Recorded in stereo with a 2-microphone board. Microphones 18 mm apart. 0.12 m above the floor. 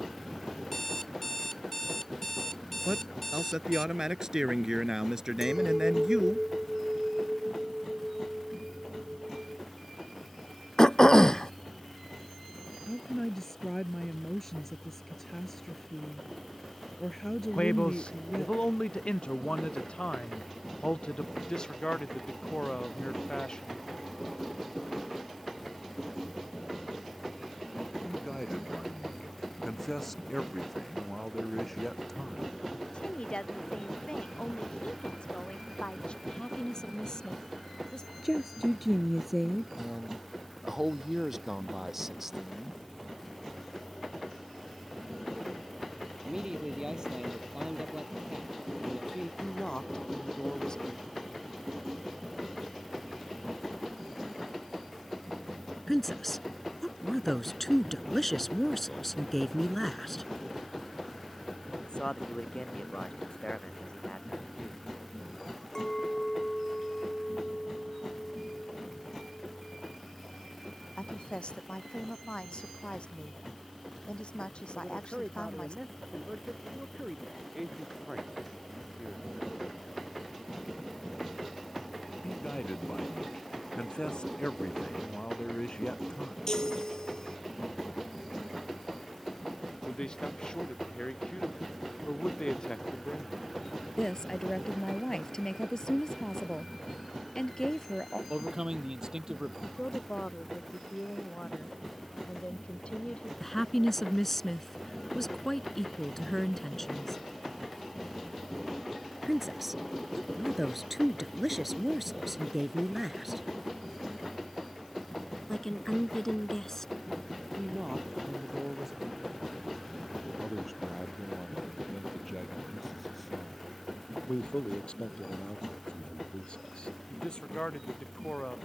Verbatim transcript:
But I'll set the automatic steering gear now, Mister Damon, and then you... How can I describe my emotions at this catastrophe? Or how do Quabos, able only to enter one at a time, halted or disregarded the decora of mere fashion. Be guided, one. Confess everything while there is yet time. Timmy does the same thing, only Ethan's going by the happiness of Miss Smith. This just your genius, Abe. And a whole year's gone by since then. Immediately, the Icelander climbed up like a cat, and the tree knocked, and the door was open. Princess, what were those two delicious morsels you gave me last? I saw that you would again be obliged to experiment as you had been to do. I confess that my frame of mind surprised me. And as much as I actually found myself converted to a curry bag. Be guided by me. Confess everything while there is yet time. Would they stop short at the Harry Cube, or would they attack the brain? This I directed my wife to make up as soon as possible, and gave her all... Overcoming the instinctive repulsion. He filled a bottle with the healing water. Then continued his... The happiness of Miss Smith was quite equal to her intentions. Princess, what were those two delicious morsels you gave me last? Like an unbidden guest. He knocked when the door was open. Others grabbed him on the bent the jagged pieces aside. We fully expected an outlet from the princess. He disregarded the decora of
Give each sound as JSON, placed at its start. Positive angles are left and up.
{"t": 0.7, "sound": "an alarm clock", "side_deg": 20}
{"t": 2.9, "sound": "a man speaking", "side_deg": -30}
{"t": 5.4, "sound": "a clink", "side_deg": -10}
{"t": 10.8, "sound": "throat clearing", "side_deg": 30}
{"t": 12.9, "sound": "a woman speaking", "side_deg": 25}
{"t": 17.5, "sound": "a man speaking", "side_deg": 80}
{"t": 21.4, "sound": "a man speaking", "side_deg": 50}
{"t": 28.0, "sound": "a man speaking", "side_deg": 5}
{"t": 32.9, "sound": "a woman speaking", "side_deg": 65}
{"t": 36.2, "sound": "a woman speaking", "side_deg": 40}
{"t": 38.2, "sound": "a woman speaking", "side_deg": -15}
{"t": 39.8, "sound": "a man speaking", "side_deg": -15}
{"t": 46.2, "sound": "a man speaking", "side_deg": -45}
{"t": 49.4, "sound": "a woman speaking", "side_deg": 40}
{"t": 55.9, "sound": "a woman speaking", "side_deg": 10}
{"t": 61.9, "sound": "a man speaking", "side_deg": 65}
{"t": 65.8, "sound": "a clink", "side_deg": 30}
{"t": 71.0, "sound": "a woman speaking", "side_deg": 70}
{"t": 74.8, "sound": "a man speaking", "side_deg": 0}
{"t": 77.5, "sound": "a man speaking", "side_deg": 0}
{"t": 82.2, "sound": "a man speaking", "side_deg": 65}
{"t": 86.5, "sound": "a chime", "side_deg": 45}
{"t": 89.8, "sound": "a man speaking", "side_deg": 55}
{"t": 94.0, "sound": "a woman speaking", "side_deg": 40}
{"t": 98.3, "sound": "a man speaking", "side_deg": -45}
{"t": 99.6, "sound": "a woman speaking", "side_deg": 70}
{"t": 103.4, "sound": "a woman speaking", "side_deg": 15}
{"t": 109.3, "sound": "a woman speaking", "side_deg": -15}
{"t": 115.5, "sound": "a woman speaking", "side_deg": 25}
{"t": 117.6, "sound": "a woman speaking", "side_deg": -15}
{"t": 120.4, "sound": "a man speaking", "side_deg": -5}
{"t": 124.3, "sound": "a man speaking", "side_deg": 65}
{"t": 127.1, "sound": "a man speaking", "side_deg": 50}